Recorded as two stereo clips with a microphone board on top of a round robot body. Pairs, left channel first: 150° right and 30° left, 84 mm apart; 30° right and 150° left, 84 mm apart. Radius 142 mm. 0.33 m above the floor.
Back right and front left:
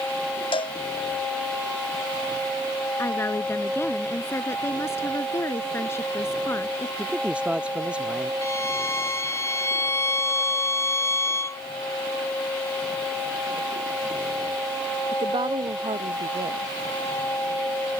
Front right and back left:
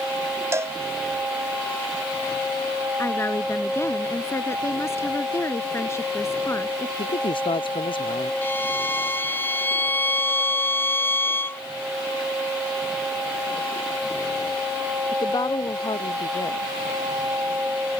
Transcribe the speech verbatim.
I rallied them again and said that they must have a very friendship-less spark if he took these thoughts from his mind. But the battle will hardly begin.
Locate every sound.
0.5 s a cowbell: 150° right
3.0 s a woman speaking: 90° right
7.0 s a man speaking: 50° right
8.4 s a violin: 95° right
15.1 s a woman speaking: 10° left